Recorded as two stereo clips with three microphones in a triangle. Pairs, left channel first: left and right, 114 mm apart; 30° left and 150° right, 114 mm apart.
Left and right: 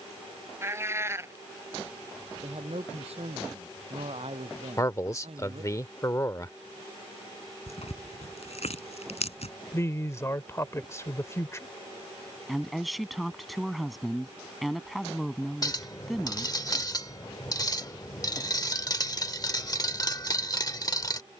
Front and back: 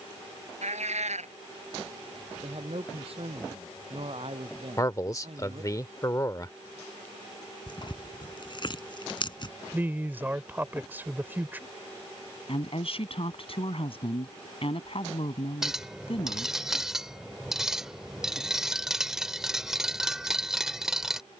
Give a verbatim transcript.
They had no concern with me, nor I with them. Marvels of the Aurora. These are topics for the future. And as she talked to her husband, Anna Pavlovna looked thinner.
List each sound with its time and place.
0.6 s a cat meowing: 160° right
2.4 s a man speaking: 120° right
4.8 s a man speaking: 55° left
7.7 s tearing paper: 75° left
9.7 s a woman speaking: 145° left
12.5 s a woman speaking: straight ahead
15.6 s a clink: 125° left